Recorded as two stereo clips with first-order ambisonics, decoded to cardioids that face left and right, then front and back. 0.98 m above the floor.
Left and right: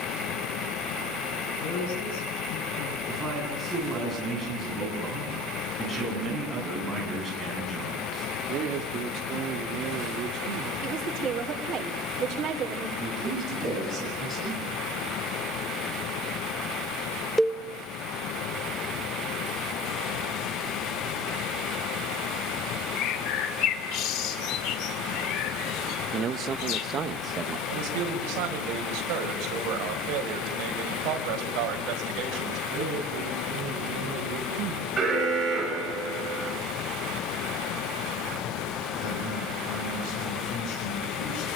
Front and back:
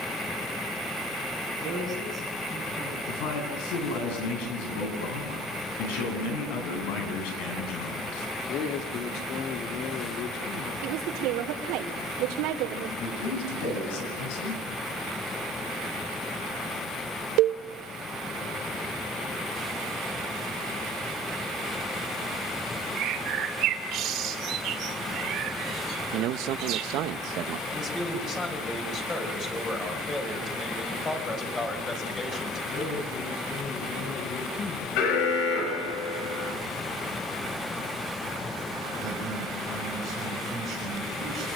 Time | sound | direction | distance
1.6 | a woman speaking | 85° left | 7 m
3.1 | a man speaking | 5° right | 9 m
8.5 | a man speaking | 45° right | 2.5 m
10.8 | a woman speaking | 155° right | 2.5 m
13.0 | a man speaking | straight ahead | 8.5 m
17.4 | a cowbell | 175° right | 1.0 m
23.0 | a bird | 130° left | 2 m
26.1 | a man speaking | 145° right | 0.9 m
27.7 | a man speaking | 75° right | 4.5 m
32.7 | a man speaking | 60° right | 7.5 m
35.0 | an alarm | 20° right | 8.5 m
39.0 | a man speaking | 90° left | 6 m